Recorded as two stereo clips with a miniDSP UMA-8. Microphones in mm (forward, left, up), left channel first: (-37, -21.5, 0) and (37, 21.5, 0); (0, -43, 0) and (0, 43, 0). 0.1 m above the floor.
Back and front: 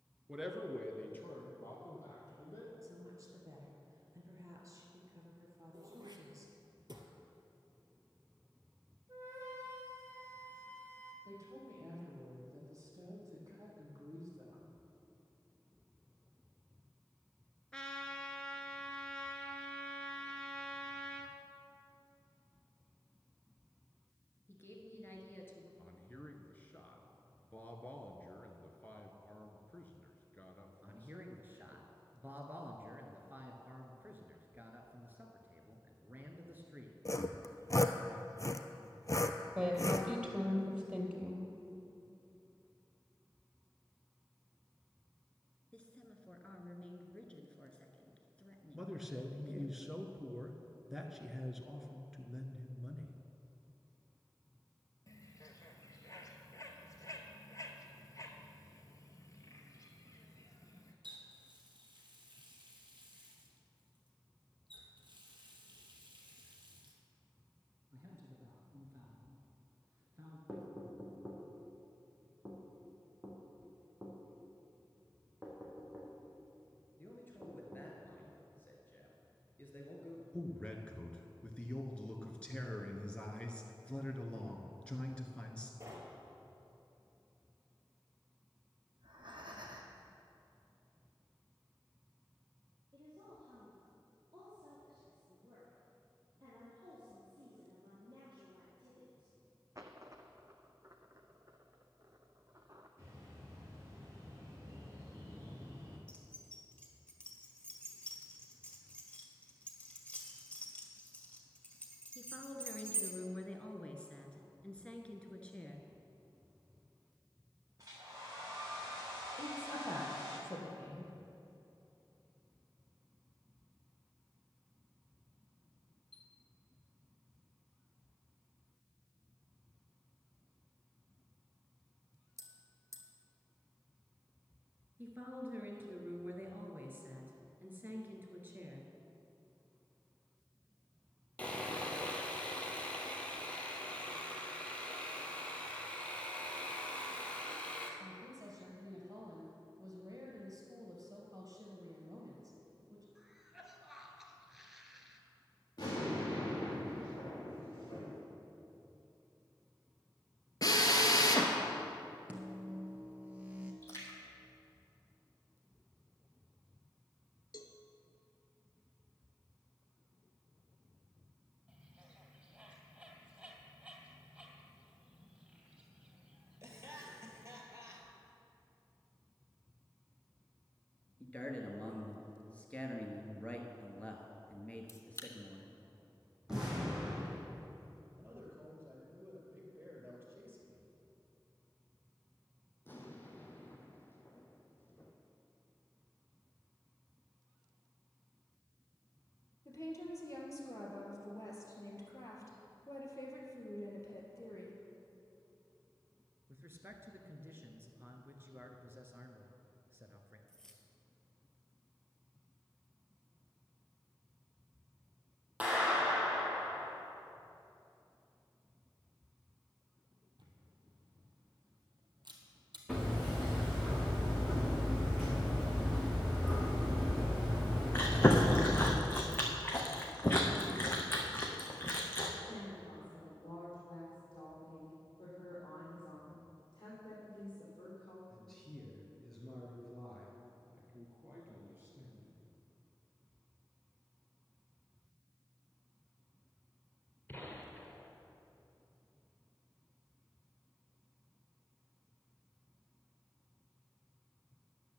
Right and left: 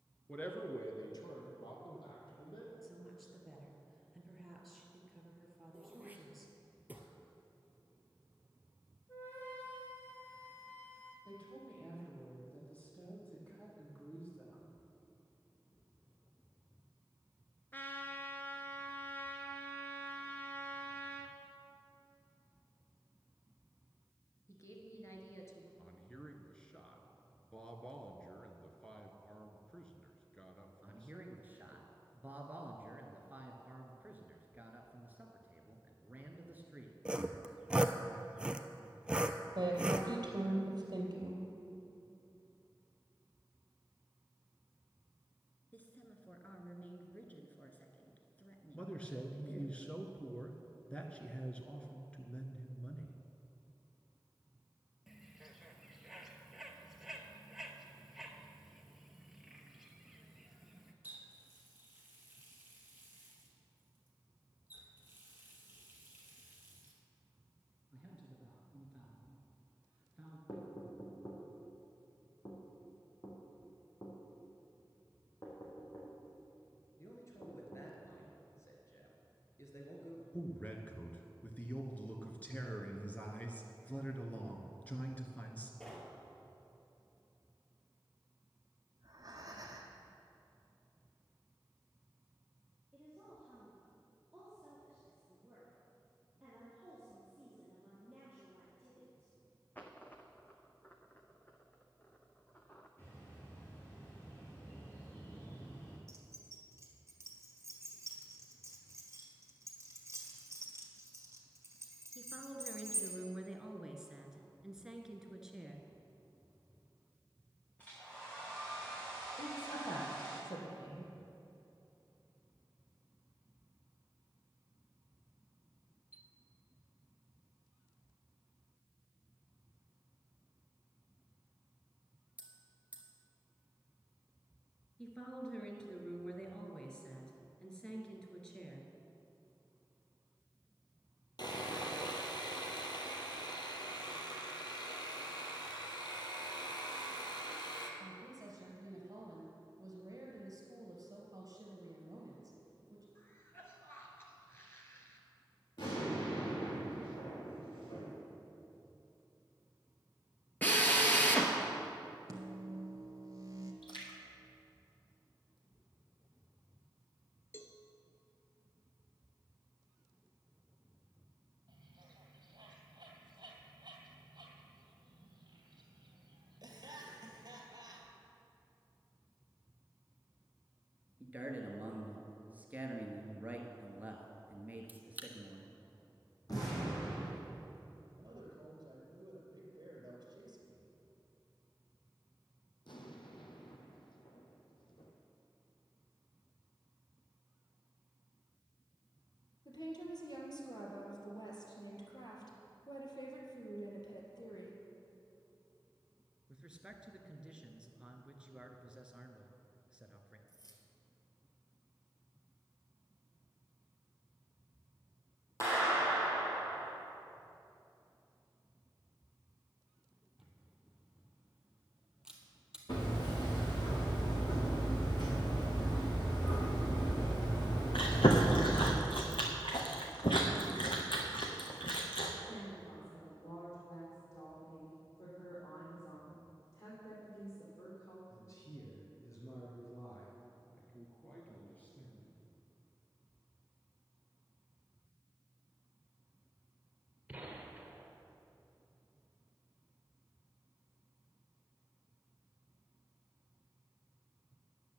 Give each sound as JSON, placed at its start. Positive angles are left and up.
{"t": 0.3, "sound": "a man speaking", "azimuth_deg": -30, "distance_m": 1.2}
{"t": 2.8, "sound": "a woman speaking", "azimuth_deg": 0, "distance_m": 2.5}
{"t": 5.7, "sound": "throat clearing", "azimuth_deg": 25, "distance_m": 1.3}
{"t": 9.1, "sound": "a flute", "azimuth_deg": -25, "distance_m": 2.5}
{"t": 11.2, "sound": "a woman speaking", "azimuth_deg": -20, "distance_m": 3.5}
{"t": 17.7, "sound": "a trumpet", "azimuth_deg": -85, "distance_m": 1.0}
{"t": 24.5, "sound": "a woman speaking", "azimuth_deg": -110, "distance_m": 1.6}
{"t": 25.8, "sound": "a man speaking", "azimuth_deg": -150, "distance_m": 1.1}
{"t": 30.8, "sound": "a man speaking", "azimuth_deg": 55, "distance_m": 1.2}
{"t": 37.0, "sound": "sawing", "azimuth_deg": 165, "distance_m": 0.5}
{"t": 39.5, "sound": "a woman speaking", "azimuth_deg": 105, "distance_m": 2.5}
{"t": 45.7, "sound": "a woman speaking", "azimuth_deg": -105, "distance_m": 1.2}
{"t": 48.7, "sound": "a man speaking", "azimuth_deg": -50, "distance_m": 1.1}
{"t": 55.1, "sound": "a bird", "azimuth_deg": 175, "distance_m": 1.1}
{"t": 61.0, "sound": "a running tap", "azimuth_deg": 25, "distance_m": 2.0}
{"t": 67.9, "sound": "a man speaking", "azimuth_deg": 25, "distance_m": 1.8}
{"t": 70.5, "sound": "knocking", "azimuth_deg": -50, "distance_m": 3.0}
{"t": 77.0, "sound": "a man speaking", "azimuth_deg": -100, "distance_m": 1.8}
{"t": 80.3, "sound": "a man speaking", "azimuth_deg": -105, "distance_m": 1.1}
{"t": 85.8, "sound": "knocking", "azimuth_deg": -10, "distance_m": 1.8}
{"t": 89.0, "sound": "breathing", "azimuth_deg": 50, "distance_m": 1.8}
{"t": 92.9, "sound": "a woman speaking", "azimuth_deg": 5, "distance_m": 3.5}
{"t": 99.8, "sound": "a dropped coin", "azimuth_deg": -20, "distance_m": 1.1}
{"t": 103.0, "sound": "a bird", "azimuth_deg": -25, "distance_m": 3.5}
{"t": 106.1, "sound": "keys jangling", "azimuth_deg": 135, "distance_m": 1.7}
{"t": 112.2, "sound": "a woman speaking", "azimuth_deg": 160, "distance_m": 1.1}
{"t": 117.8, "sound": "a hair dryer", "azimuth_deg": -20, "distance_m": 4.5}
{"t": 119.4, "sound": "a woman speaking", "azimuth_deg": -90, "distance_m": 3.0}
{"t": 126.1, "sound": "a chime", "azimuth_deg": 20, "distance_m": 0.9}
{"t": 132.4, "sound": "a bell", "azimuth_deg": 30, "distance_m": 1.4}
{"t": 135.0, "sound": "a woman speaking", "azimuth_deg": -15, "distance_m": 1.7}
{"t": 141.4, "sound": "sawing", "azimuth_deg": -75, "distance_m": 1.4}
{"t": 148.0, "sound": "a woman speaking", "azimuth_deg": 60, "distance_m": 2.5}
{"t": 153.2, "sound": "a cough", "azimuth_deg": -55, "distance_m": 1.9}
{"t": 155.8, "sound": "an explosion", "azimuth_deg": -105, "distance_m": 4.5}
{"t": 160.6, "sound": "a drill", "azimuth_deg": -150, "distance_m": 1.4}
{"t": 162.3, "sound": "a microwave", "azimuth_deg": 95, "distance_m": 1.4}
{"t": 163.8, "sound": "a splash", "azimuth_deg": -90, "distance_m": 2.0}
{"t": 167.5, "sound": "a cowbell", "azimuth_deg": -145, "distance_m": 0.8}
{"t": 171.7, "sound": "a bird", "azimuth_deg": 105, "distance_m": 2.5}
{"t": 176.6, "sound": "laughter", "azimuth_deg": 80, "distance_m": 2.5}
{"t": 181.2, "sound": "a man speaking", "azimuth_deg": 145, "distance_m": 1.4}
{"t": 184.9, "sound": "a camera shutter", "azimuth_deg": 155, "distance_m": 1.0}
{"t": 186.5, "sound": "an explosion", "azimuth_deg": -55, "distance_m": 4.0}
{"t": 188.2, "sound": "a man speaking", "azimuth_deg": 90, "distance_m": 2.5}
{"t": 192.8, "sound": "an explosion", "azimuth_deg": -85, "distance_m": 1.3}
{"t": 199.7, "sound": "a woman speaking", "azimuth_deg": -105, "distance_m": 2.5}
{"t": 206.5, "sound": "a man speaking", "azimuth_deg": 25, "distance_m": 1.2}
{"t": 210.5, "sound": "keys jangling", "azimuth_deg": -70, "distance_m": 1.4}
{"t": 215.6, "sound": "a clap", "azimuth_deg": -40, "distance_m": 3.5}
{"t": 220.4, "sound": "a camera shutter", "azimuth_deg": 10, "distance_m": 1.6}
{"t": 222.9, "sound": "hammering", "azimuth_deg": -65, "distance_m": 3.5}
{"t": 227.9, "sound": "chewing", "azimuth_deg": -85, "distance_m": 1.8}
{"t": 232.4, "sound": "a woman speaking", "azimuth_deg": -120, "distance_m": 3.5}
{"t": 238.3, "sound": "a man speaking", "azimuth_deg": -70, "distance_m": 2.0}
{"t": 240.7, "sound": "a man speaking", "azimuth_deg": -25, "distance_m": 2.5}
{"t": 247.3, "sound": "a gunshot", "azimuth_deg": 155, "distance_m": 1.8}